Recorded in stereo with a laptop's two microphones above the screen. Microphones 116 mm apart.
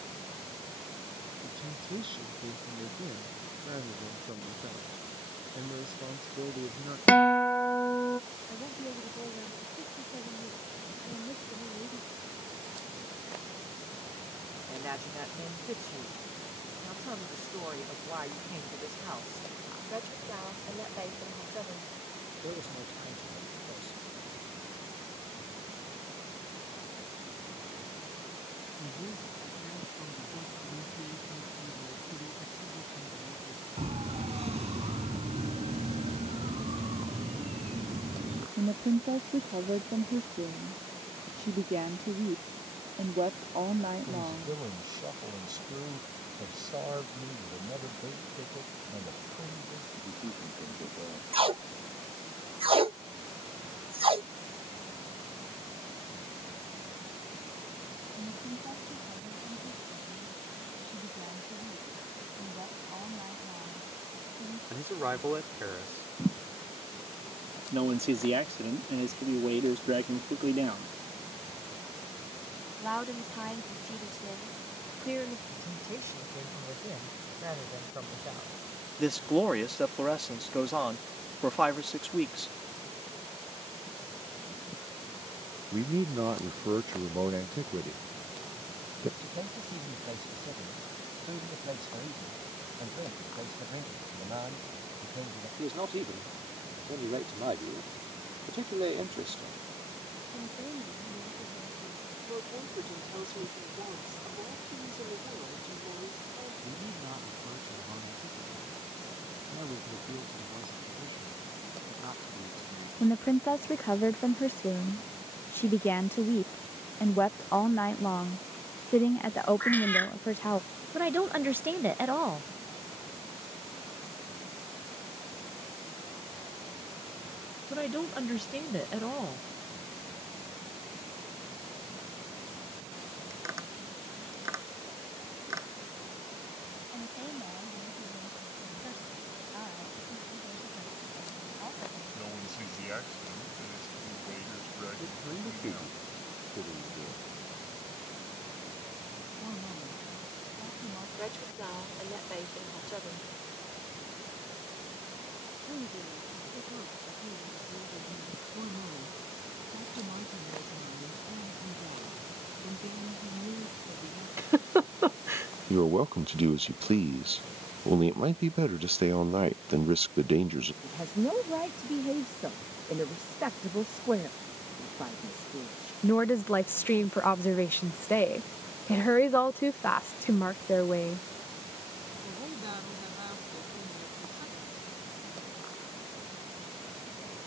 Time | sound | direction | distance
1.4 | a man speaking | 45° right (ahead or behind) | ?
7.1 | a guitar | 15° left (ahead or behind) | ?
8.5 | a woman speaking | 10° left (ahead or behind) | ?
14.7 | a man speaking | 20° right (ahead or behind) | ?
19.9 | a woman speaking | 20° right (ahead or behind) | ?
22.4 | a man speaking | 55° right (ahead or behind) | ?
28.8 | a man speaking | 5° left (ahead or behind) | ?
33.8 | a siren | 65° right (ahead or behind) | ?
38.6 | a woman speaking | 80° right | ?
44.1 | a man speaking | 35° right (ahead or behind) | ?
50.0 | a man speaking | 30° right (ahead or behind) | ?
51.3 | tape being pulled | 50° right (ahead or behind) | ?
58.2 | a woman speaking | 35° right (ahead or behind) | ?
64.7 | a man speaking | 20° right (ahead or behind) | ?
66.2 | a thud | 15° right (ahead or behind) | ?
67.7 | a man speaking | 60° right (ahead or behind) | ?
72.8 | a woman speaking | centre (ahead or behind) | ?
75.5 | a man speaking | 25° right (ahead or behind) | ?
79.0 | a man speaking | centre (ahead or behind) | ?
85.7 | a man speaking | 35° right (ahead or behind) | ?
89.2 | a man speaking | 45° right (ahead or behind) | ?
95.6 | a man speaking | 55° right (ahead or behind) | ?
100.3 | a woman speaking | 25° right (ahead or behind) | ?
102.3 | a woman speaking | 50° right (ahead or behind) | ?
106.6 | a man speaking | 45° right (ahead or behind) | ?
113.0 | a woman speaking | 20° left (ahead or behind) | ?
119.6 | a cat meowing | 15° left (ahead or behind) | ?
120.9 | a woman speaking | 20° right (ahead or behind) | ?
127.7 | a woman speaking | centre (ahead or behind) | ?
133.3 | tapping | 25° right (ahead or behind) | ?
136.9 | a woman speaking | 15° right (ahead or behind) | ?
142.1 | a man speaking | 5° right (ahead or behind) | ?
145.0 | a man speaking | 30° right (ahead or behind) | ?
149.4 | a woman speaking | 20° right (ahead or behind) | ?
151.2 | a woman speaking | 5° right (ahead or behind) | ?
155.7 | a woman speaking | 35° right (ahead or behind) | ?
158.5 | a woman speaking | 80° right | ?
164.4 | a giggle | 20° right (ahead or behind) | ?
165.7 | a man speaking | 60° right (ahead or behind) | ?
170.8 | a woman speaking | 10° right (ahead or behind) | ?
176.0 | a woman speaking | 20° left (ahead or behind) | ?
182.2 | a woman speaking | 40° right (ahead or behind) | ?